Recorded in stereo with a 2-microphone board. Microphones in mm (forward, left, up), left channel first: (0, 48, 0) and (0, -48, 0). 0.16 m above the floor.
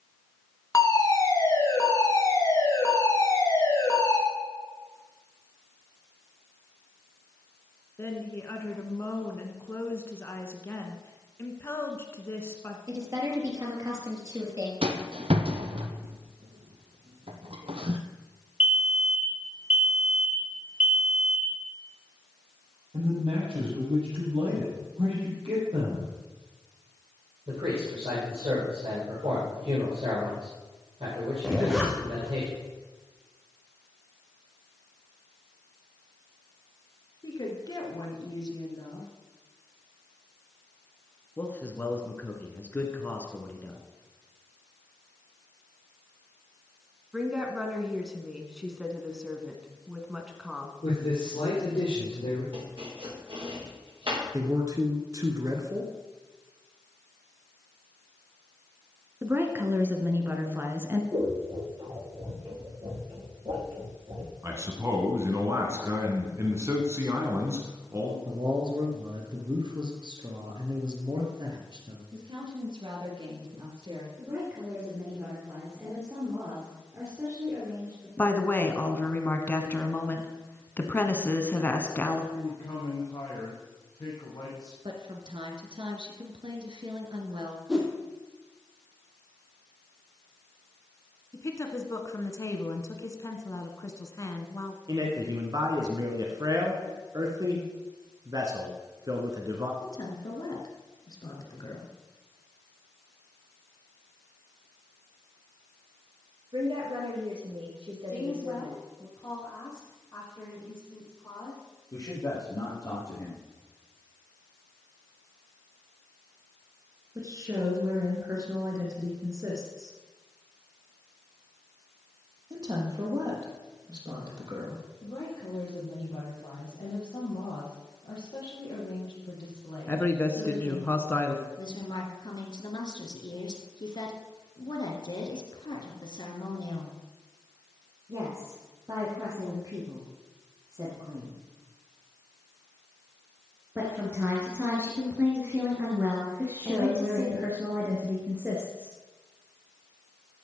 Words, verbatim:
Then he uttered a moan and closed his eyes again, impelled to this by... It is better to become accustomed to a thing. And the matches with which to light it, where did you get them? The priest recited the service and performed the funeral ceremonies, after which he finished the meditation. We could get one easy enough. Wolf, as well as Mukoki, has good cause for what he does. Bring that runner here to me, she said to the servant, with much calm. With this slight addition to their routine. They were too, too dreadful? The bright colors of many butterflies and... I suppose in Alaska and in the South Sea Islands, all... The walls were of mud, the roof was of straw, and there was more thatch than... His countenance rather gained in austerity. The bright colors of many butterflies, and with some love, are specially arranged... By the way, Alder remarked after a moment, the Prentices have asked Allison to come and hire, take a lights... But from time to time she complained of feeling unwell. He picked up his book from the table and took his pencil out of Crystal's hand while... He meant the human body is merely a frail, earthly vessel filled with a divine... Tell for what? Responded the girl. Bring that runner here to me, she said. Things well? Paul asked after an instant's pause. We should best not talk to him. Which shows wherein personal identity consists. Time for what? Responded the girl. The bright colors of many butterflies, and of some moths, are specially arranged for display. Every vestige of hostile... This remark coming to the master's ears, he said, what I did is part of the ceremonial. Yes, by oppressing the people, said the queen. But from time to time she complained of feeling unwell, which shows wherein personal identity consists.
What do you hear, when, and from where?
0.7 s a fire alarm: 35° left (ahead or behind), 3 m
8.0 s a woman speaking: 25° left (ahead or behind), 1.6 m
12.9 s a woman speaking: 35° right (ahead or behind), 3 m
14.8 s a rattle: 85° right, 1.0 m
18.6 s a fire alarm: 15° right (ahead or behind), 2.5 m
22.9 s a man speaking: 75° right (ahead or behind), 5.5 m
27.5 s a man speaking: 75° right (ahead or behind), 6 m
31.4 s a zipper: 5° right (ahead or behind), 2.5 m
37.2 s a woman speaking: 45° left (ahead or behind), 2.5 m
41.4 s a man speaking: 20° left (ahead or behind), 1.8 m
47.1 s a woman speaking: 10° right (ahead or behind), 1.7 m
50.8 s a man speaking: 70° left (ahead or behind), 4.5 m
52.5 s chopping: 65° right (ahead or behind), 6 m
54.3 s a man speaking: 40° right (ahead or behind), 2.0 m
59.2 s a woman speaking: 25° right (ahead or behind), 1.6 m
61.1 s scissors: 70° right (ahead or behind), 6 m
64.4 s a man speaking: 30° right (ahead or behind), 1.9 m
68.2 s a man speaking: 50° right (ahead or behind), 2.5 m
72.1 s a woman speaking: 65° right (ahead or behind), 3.5 m
74.2 s a woman speaking: 30° right (ahead or behind), 3.5 m
78.2 s a woman speaking: 20° left (ahead or behind), 1.3 m
82.3 s a man speaking: 40° left (ahead or behind), 6 m
84.8 s a woman speaking: 55° right (ahead or behind), 1.9 m
87.7 s a whoosh: 5° right (ahead or behind), 2.5 m
91.3 s a woman speaking: 35° left (ahead or behind), 1.4 m
94.9 s a man speaking: 40° right (ahead or behind), 1.4 m
99.8 s a woman speaking: 45° left (ahead or behind), 2 m
106.5 s a woman speaking: 70° right (ahead or behind), 3 m
108.1 s a woman speaking: 35° left (ahead or behind), 5.5 m
111.9 s a man speaking: 40° left (ahead or behind), 4.5 m
117.2 s a woman speaking: 35° right (ahead or behind), 5 m
122.5 s a woman speaking: 45° right (ahead or behind), 3.5 m
125.0 s a woman speaking: 55° left (ahead or behind), 4.5 m
129.9 s a man speaking: 25° left (ahead or behind), 1.3 m
131.6 s a woman speaking: 50° left (ahead or behind), 1.9 m
138.1 s a woman speaking: 40° right (ahead or behind), 3 m
143.8 s a woman speaking: 25° right (ahead or behind), 2.5 m
146.4 s a woman speaking: 15° right (ahead or behind), 2.5 m